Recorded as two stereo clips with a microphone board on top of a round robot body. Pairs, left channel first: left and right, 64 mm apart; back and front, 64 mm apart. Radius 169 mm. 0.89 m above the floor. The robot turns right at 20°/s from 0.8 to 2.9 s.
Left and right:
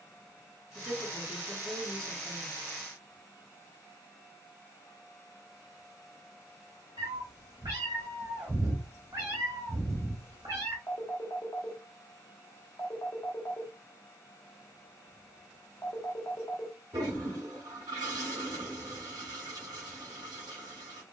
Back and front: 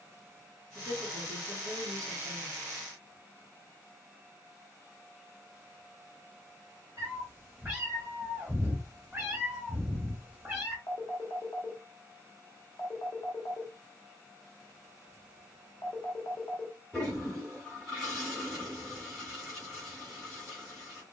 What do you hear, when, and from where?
0.8 s a woman speaking: 10° right, 1.2 m; by 2.5 s 25° left, 1.2 m
7.0 s a cat meowing: 70° right, 0.7 m
10.9 s a phone ringing: 140° left, 0.7 m
16.9 s a toilet flushing: 95° right, 0.6 m